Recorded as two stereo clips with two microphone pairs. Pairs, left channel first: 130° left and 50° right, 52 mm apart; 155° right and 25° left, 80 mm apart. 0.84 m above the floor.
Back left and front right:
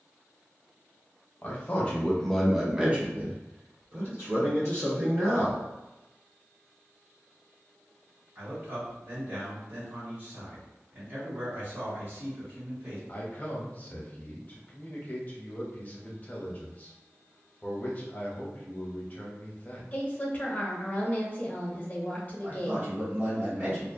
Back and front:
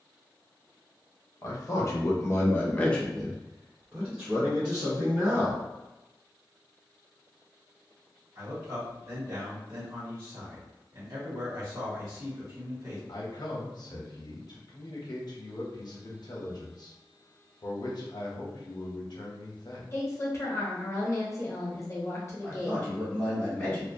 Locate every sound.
1.4 s a man speaking: 175° left, 0.9 m; by 5.7 s 35° right, 1.7 m
8.3 s a man speaking: 15° right, 1.1 m
13.1 s a man speaking: straight behind, 0.7 m
19.9 s a woman speaking: 170° left, 0.8 m
22.4 s a man speaking: 90° right, 1.7 m